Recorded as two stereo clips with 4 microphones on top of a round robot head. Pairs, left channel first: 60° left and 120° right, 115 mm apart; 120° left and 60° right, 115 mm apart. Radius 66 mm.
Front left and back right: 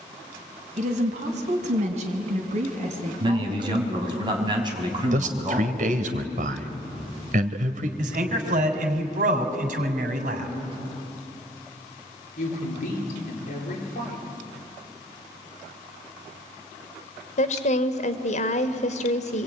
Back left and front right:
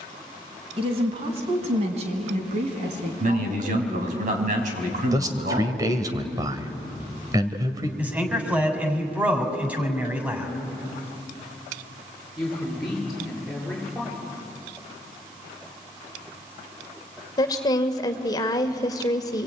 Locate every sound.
0.8 s a woman speaking: 100° right, 3.5 m; by 4.2 s 85° right, 6 m
3.2 s a man speaking: 70° right, 5 m
5.1 s a man speaking: 115° right, 2 m
8.0 s a man speaking: 135° right, 3.5 m
12.4 s a woman speaking: 30° left, 8.5 m
17.4 s a woman speaking: 65° left, 2 m